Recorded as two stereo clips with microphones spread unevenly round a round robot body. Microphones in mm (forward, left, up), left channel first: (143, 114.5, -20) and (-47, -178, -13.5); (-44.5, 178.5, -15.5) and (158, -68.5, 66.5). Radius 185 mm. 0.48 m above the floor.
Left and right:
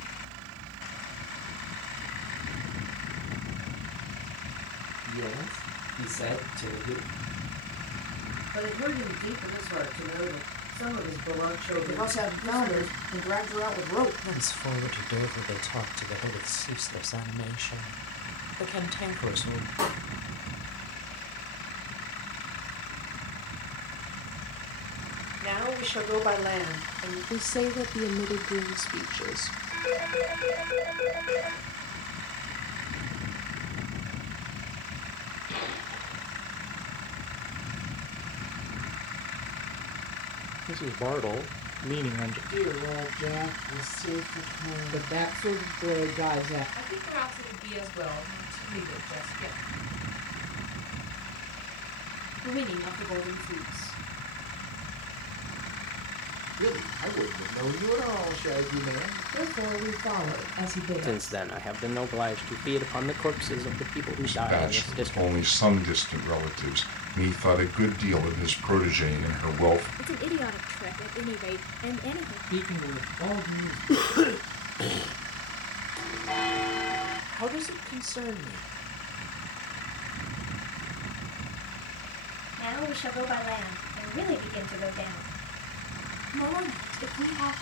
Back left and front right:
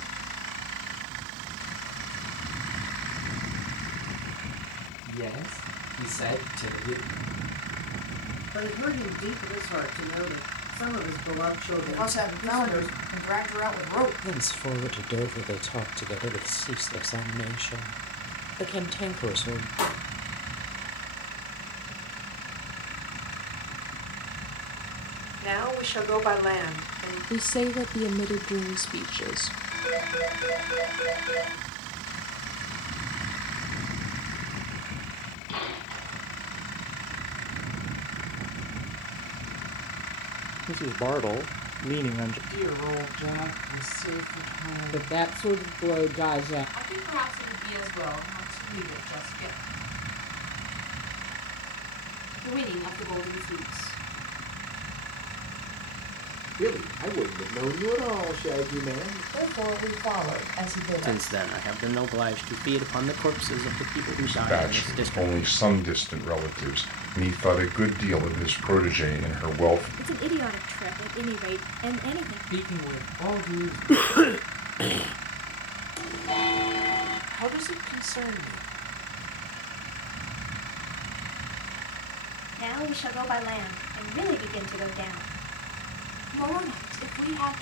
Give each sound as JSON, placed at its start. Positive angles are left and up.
{"t": 5.1, "sound": "a man speaking", "azimuth_deg": 145, "distance_m": 4.0}
{"t": 8.5, "sound": "a man speaking", "azimuth_deg": 175, "distance_m": 2.5}
{"t": 11.9, "sound": "a woman speaking", "azimuth_deg": 140, "distance_m": 3.0}
{"t": 14.2, "sound": "a woman speaking", "azimuth_deg": 70, "distance_m": 1.7}
{"t": 19.8, "sound": "a pop", "azimuth_deg": 155, "distance_m": 3.5}
{"t": 25.4, "sound": "a woman speaking", "azimuth_deg": -55, "distance_m": 3.0}
{"t": 27.3, "sound": "a woman speaking", "azimuth_deg": 120, "distance_m": 1.2}
{"t": 29.7, "sound": "a phone ringing", "azimuth_deg": 125, "distance_m": 5.5}
{"t": 35.5, "sound": "a gunshot", "azimuth_deg": 125, "distance_m": 3.0}
{"t": 40.7, "sound": "a man speaking", "azimuth_deg": 140, "distance_m": 0.7}
{"t": 42.5, "sound": "a woman speaking", "azimuth_deg": 125, "distance_m": 5.0}
{"t": 44.9, "sound": "a woman speaking", "azimuth_deg": 175, "distance_m": 0.9}
{"t": 46.8, "sound": "a woman speaking", "azimuth_deg": 130, "distance_m": 5.0}
{"t": 52.4, "sound": "a woman speaking", "azimuth_deg": 135, "distance_m": 5.0}
{"t": 56.6, "sound": "a man speaking", "azimuth_deg": -150, "distance_m": 1.9}
{"t": 59.3, "sound": "a woman speaking", "azimuth_deg": -60, "distance_m": 2.5}
{"t": 61.0, "sound": "a man speaking", "azimuth_deg": -35, "distance_m": 0.8}
{"t": 64.2, "sound": "a man speaking", "azimuth_deg": -155, "distance_m": 2.0}
{"t": 70.0, "sound": "a woman speaking", "azimuth_deg": 5, "distance_m": 1.2}
{"t": 72.5, "sound": "a man speaking", "azimuth_deg": 135, "distance_m": 4.5}
{"t": 73.9, "sound": "a cough", "azimuth_deg": 110, "distance_m": 0.7}
{"t": 76.0, "sound": "a bell", "azimuth_deg": 140, "distance_m": 1.0}
{"t": 77.3, "sound": "a man speaking", "azimuth_deg": -45, "distance_m": 2.0}
{"t": 82.6, "sound": "a woman speaking", "azimuth_deg": 135, "distance_m": 5.0}
{"t": 86.3, "sound": "a woman speaking", "azimuth_deg": 115, "distance_m": 3.5}